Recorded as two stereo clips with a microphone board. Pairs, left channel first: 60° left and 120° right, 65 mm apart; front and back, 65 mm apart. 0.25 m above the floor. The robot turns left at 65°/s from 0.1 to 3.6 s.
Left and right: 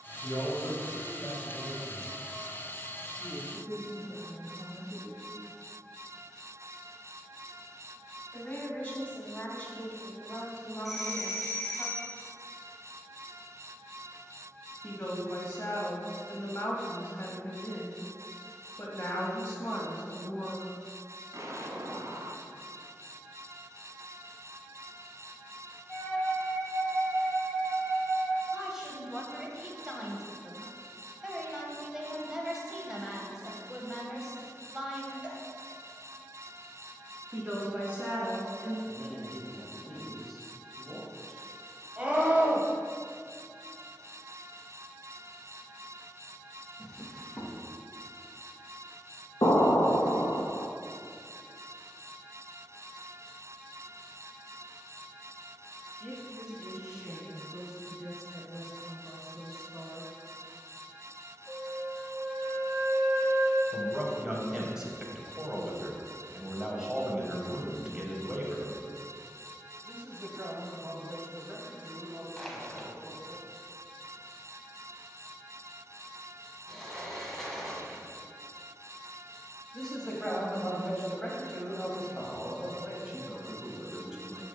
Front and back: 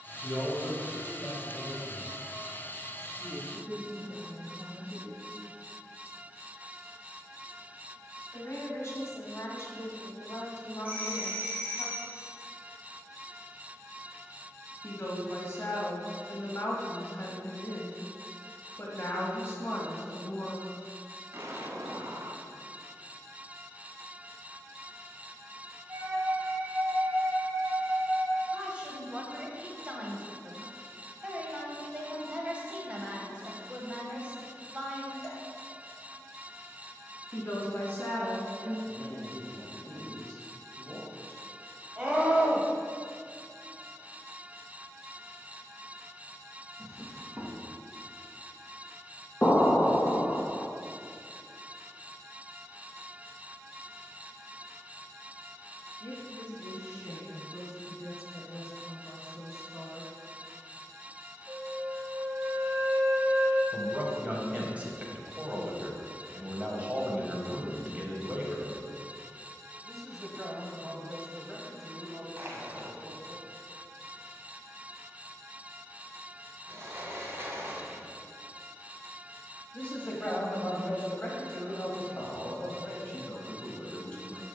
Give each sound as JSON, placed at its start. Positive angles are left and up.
{"t": 0.2, "sound": "a man speaking", "azimuth_deg": 70, "distance_m": 2.5}
{"t": 3.2, "sound": "a woman speaking", "azimuth_deg": 160, "distance_m": 2.5}
{"t": 8.3, "sound": "a woman speaking", "azimuth_deg": 5, "distance_m": 1.5}
{"t": 10.8, "sound": "a doorbell", "azimuth_deg": 145, "distance_m": 1.5}
{"t": 14.8, "sound": "a woman speaking", "azimuth_deg": 20, "distance_m": 1.1}
{"t": 21.3, "sound": "an explosion", "azimuth_deg": -145, "distance_m": 0.8}
{"t": 25.9, "sound": "a flute", "azimuth_deg": 140, "distance_m": 1.3}
{"t": 28.5, "sound": "a woman speaking", "azimuth_deg": 175, "distance_m": 1.2}
{"t": 35.2, "sound": "dripping", "azimuth_deg": -50, "distance_m": 2.5}
{"t": 37.3, "sound": "a woman speaking", "azimuth_deg": -55, "distance_m": 2.0}
{"t": 38.9, "sound": "a woman speaking", "azimuth_deg": -25, "distance_m": 1.1}
{"t": 42.0, "sound": "a scream", "azimuth_deg": -145, "distance_m": 1.1}
{"t": 46.8, "sound": "a drawer", "azimuth_deg": 140, "distance_m": 1.8}
{"t": 49.4, "sound": "an explosion", "azimuth_deg": 70, "distance_m": 0.6}
{"t": 56.0, "sound": "a woman speaking", "azimuth_deg": -40, "distance_m": 1.5}
{"t": 61.5, "sound": "a flute", "azimuth_deg": 145, "distance_m": 1.8}
{"t": 63.7, "sound": "a man speaking", "azimuth_deg": 180, "distance_m": 1.2}
{"t": 69.8, "sound": "a man speaking", "azimuth_deg": -90, "distance_m": 1.4}
{"t": 72.4, "sound": "crushing", "azimuth_deg": 145, "distance_m": 1.1}
{"t": 76.7, "sound": "a sliding door", "azimuth_deg": 145, "distance_m": 1.5}
{"t": 79.7, "sound": "a man speaking", "azimuth_deg": -15, "distance_m": 1.5}
{"t": 83.0, "sound": "a man speaking", "azimuth_deg": -55, "distance_m": 1.2}